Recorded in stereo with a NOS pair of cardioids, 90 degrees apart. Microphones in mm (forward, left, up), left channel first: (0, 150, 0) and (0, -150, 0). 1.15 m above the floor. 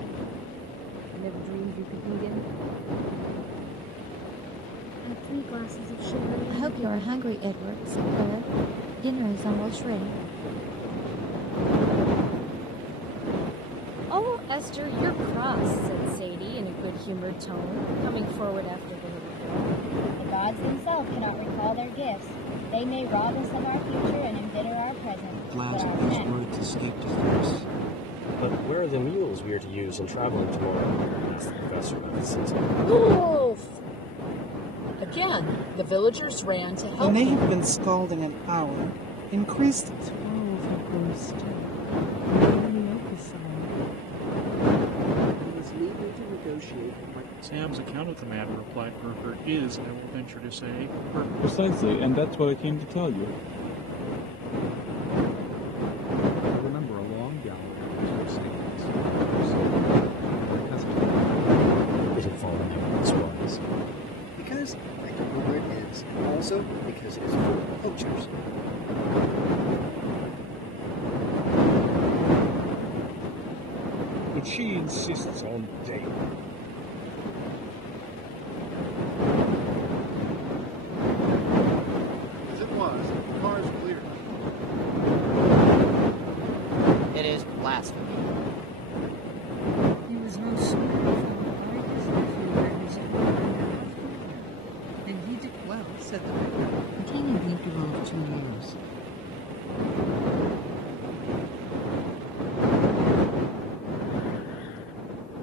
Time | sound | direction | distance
1.1 | a woman speaking | 70° right | ?
5.0 | a woman speaking | 15° left | ?
6.5 | a woman speaking | 15° right | ?
14.1 | a woman speaking | 15° right | ?
20.2 | a woman speaking | 20° left | ?
25.3 | a man speaking | 15° right | ?
28.4 | a man speaking | 25° left | ?
32.8 | a woman speaking | 15° left | ?
37.0 | a woman speaking | 20° right | ?
40.0 | a woman speaking | 65° left | ?
45.4 | a woman speaking | 40° right | ?
47.4 | a man speaking | 60° right | ?
51.4 | a man speaking | 20° left | ?
56.5 | a man speaking | 65° left | ?
62.1 | a man speaking | 25° left | ?
64.4 | a man speaking | 30° left | ?
74.3 | a man speaking | 20° right | ?
82.5 | a man speaking | 65° right | ?
87.1 | a man speaking | 70° right | ?
90.1 | a woman speaking | 35° right | ?
95.6 | a woman speaking | 55° right | ?
97.0 | a woman speaking | 15° left | ?